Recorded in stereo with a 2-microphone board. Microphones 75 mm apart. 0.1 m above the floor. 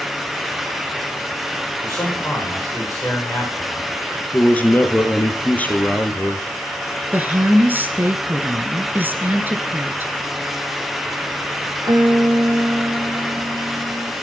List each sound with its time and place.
1.8 s a man speaking: 30° left (ahead or behind), 8.5 m
4.3 s a man speaking: 20° left (ahead or behind), 2.5 m
7.1 s a woman speaking: 25° right (ahead or behind), 1.5 m
11.9 s a guitar: 45° right (ahead or behind), 2 m